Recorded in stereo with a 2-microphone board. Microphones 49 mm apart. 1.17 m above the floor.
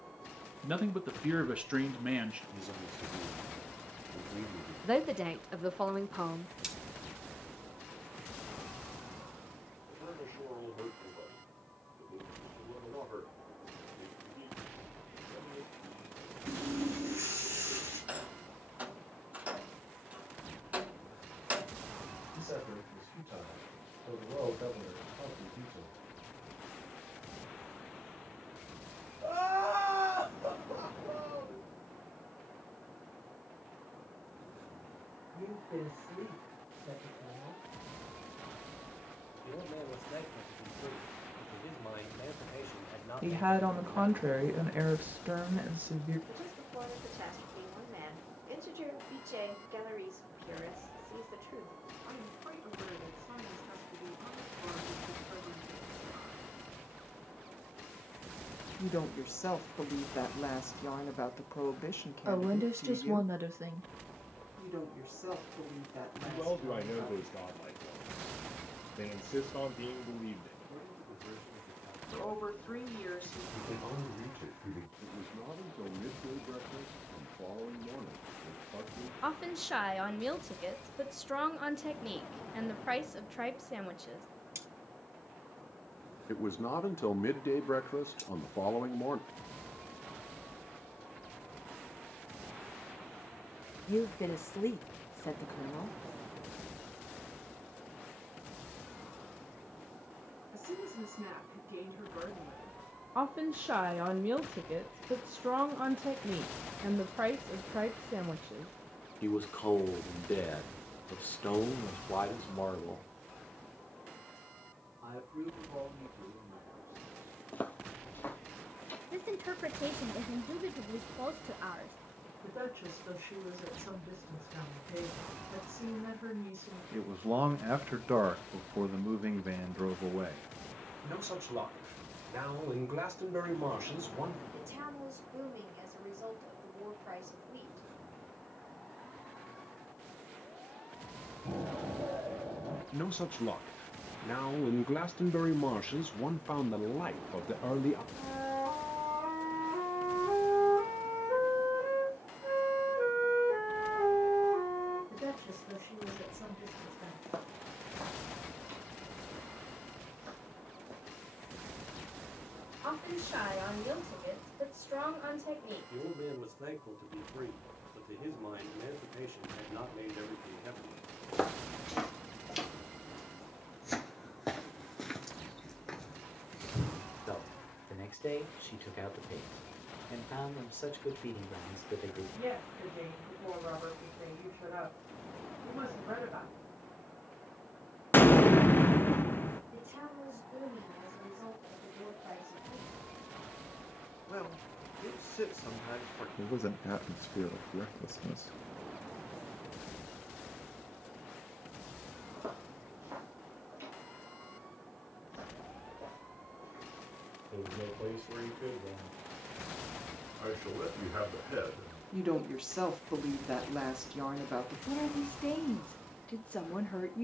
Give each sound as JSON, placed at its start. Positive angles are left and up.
{"t": 0.6, "sound": "a man speaking", "side_deg": -25, "distance_m": 1.2}
{"t": 2.5, "sound": "a man speaking", "side_deg": -10, "distance_m": 2.5}
{"t": 4.8, "sound": "a woman speaking", "side_deg": -20, "distance_m": 0.7}
{"t": 6.6, "sound": "cutlery clinking", "side_deg": -15, "distance_m": 2.0}
{"t": 9.9, "sound": "a man speaking", "side_deg": -85, "distance_m": 7.0}
{"t": 16.5, "sound": "a running tap", "side_deg": -80, "distance_m": 8.5}
{"t": 18.1, "sound": "a rattle", "side_deg": -30, "distance_m": 1.1}
{"t": 22.3, "sound": "a man speaking", "side_deg": -65, "distance_m": 5.0}
{"t": 29.2, "sound": "crying", "side_deg": -80, "distance_m": 9.5}
{"t": 35.3, "sound": "a woman speaking", "side_deg": -65, "distance_m": 4.5}
{"t": 39.4, "sound": "a man speaking", "side_deg": 80, "distance_m": 2.0}
{"t": 43.2, "sound": "a woman speaking", "side_deg": -40, "distance_m": 1.4}
{"t": 46.3, "sound": "a woman speaking", "side_deg": -80, "distance_m": 3.5}
{"t": 52.1, "sound": "a woman speaking", "side_deg": -80, "distance_m": 10.0}
{"t": 58.8, "sound": "a woman speaking", "side_deg": 70, "distance_m": 1.2}
{"t": 62.2, "sound": "a woman speaking", "side_deg": -70, "distance_m": 1.2}
{"t": 64.6, "sound": "a woman speaking", "side_deg": -80, "distance_m": 8.0}
{"t": 66.2, "sound": "a man speaking", "side_deg": 40, "distance_m": 1.2}
{"t": 70.6, "sound": "a man speaking", "side_deg": -85, "distance_m": 9.5}
{"t": 72.1, "sound": "a woman speaking", "side_deg": 40, "distance_m": 3.5}
{"t": 73.5, "sound": "a man speaking", "side_deg": -55, "distance_m": 5.0}
{"t": 75.0, "sound": "a man speaking", "side_deg": -25, "distance_m": 1.4}
{"t": 79.2, "sound": "a woman speaking", "side_deg": -5, "distance_m": 1.1}
{"t": 84.5, "sound": "cutlery clinking", "side_deg": -70, "distance_m": 1.1}
{"t": 86.3, "sound": "a man speaking", "side_deg": 70, "distance_m": 1.4}
{"t": 88.2, "sound": "cutlery clinking", "side_deg": 65, "distance_m": 1.3}
{"t": 93.9, "sound": "a woman speaking", "side_deg": 75, "distance_m": 1.4}
{"t": 100.5, "sound": "a woman speaking", "side_deg": -75, "distance_m": 10.0}
{"t": 103.2, "sound": "a woman speaking", "side_deg": -35, "distance_m": 0.7}
{"t": 109.2, "sound": "a man speaking", "side_deg": 40, "distance_m": 1.6}
{"t": 115.0, "sound": "a man speaking", "side_deg": -75, "distance_m": 9.0}
{"t": 117.5, "sound": "footsteps", "side_deg": 30, "distance_m": 1.3}
{"t": 119.1, "sound": "a woman speaking", "side_deg": -45, "distance_m": 1.0}
{"t": 122.4, "sound": "a woman speaking", "side_deg": -65, "distance_m": 5.0}
{"t": 126.9, "sound": "a man speaking", "side_deg": -45, "distance_m": 1.1}
{"t": 131.0, "sound": "a man speaking", "side_deg": -85, "distance_m": 4.5}
{"t": 134.5, "sound": "a woman speaking", "side_deg": -80, "distance_m": 4.0}
{"t": 141.4, "sound": "an explosion", "side_deg": -75, "distance_m": 7.0}
{"t": 142.9, "sound": "a man speaking", "side_deg": 30, "distance_m": 0.7}
{"t": 148.1, "sound": "a flute", "side_deg": -80, "distance_m": 7.5}
{"t": 155.1, "sound": "a woman speaking", "side_deg": -70, "distance_m": 7.0}
{"t": 157.2, "sound": "footsteps", "side_deg": -55, "distance_m": 2.5}
{"t": 162.8, "sound": "a woman speaking", "side_deg": -75, "distance_m": 6.5}
{"t": 165.9, "sound": "a man speaking", "side_deg": -90, "distance_m": 3.0}
{"t": 171.3, "sound": "footsteps", "side_deg": -10, "distance_m": 2.5}
{"t": 177.3, "sound": "a man speaking", "side_deg": 50, "distance_m": 2.5}
{"t": 182.3, "sound": "a woman speaking", "side_deg": -85, "distance_m": 6.5}
{"t": 188.1, "sound": "an explosion", "side_deg": 50, "distance_m": 0.7}
{"t": 189.7, "sound": "a woman speaking", "side_deg": -60, "distance_m": 5.5}
{"t": 194.3, "sound": "a man speaking", "side_deg": 55, "distance_m": 2.5}
{"t": 196.4, "sound": "a man speaking", "side_deg": 70, "distance_m": 1.2}
{"t": 202.4, "sound": "footsteps", "side_deg": -70, "distance_m": 6.0}
{"t": 207.5, "sound": "a man speaking", "side_deg": -45, "distance_m": 4.0}
{"t": 210.4, "sound": "a man speaking", "side_deg": -90, "distance_m": 9.5}
{"t": 212.1, "sound": "a woman speaking", "side_deg": -15, "distance_m": 2.0}
{"t": 214.9, "sound": "a woman speaking", "side_deg": 30, "distance_m": 2.0}